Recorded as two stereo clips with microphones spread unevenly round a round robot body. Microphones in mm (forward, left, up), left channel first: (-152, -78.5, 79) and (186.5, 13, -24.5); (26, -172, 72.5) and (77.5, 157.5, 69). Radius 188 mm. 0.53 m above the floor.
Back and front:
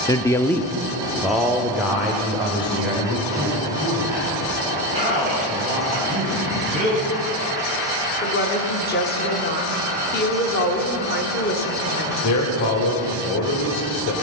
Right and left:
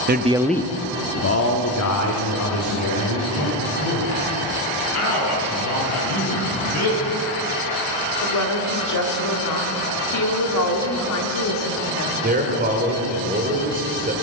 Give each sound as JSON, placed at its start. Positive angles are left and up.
{"t": 0.1, "sound": "a man speaking", "azimuth_deg": 90, "distance_m": 0.7}
{"t": 4.9, "sound": "a man speaking", "azimuth_deg": -55, "distance_m": 6.5}
{"t": 8.2, "sound": "a woman speaking", "azimuth_deg": -95, "distance_m": 1.9}
{"t": 12.2, "sound": "a man speaking", "azimuth_deg": 145, "distance_m": 2.5}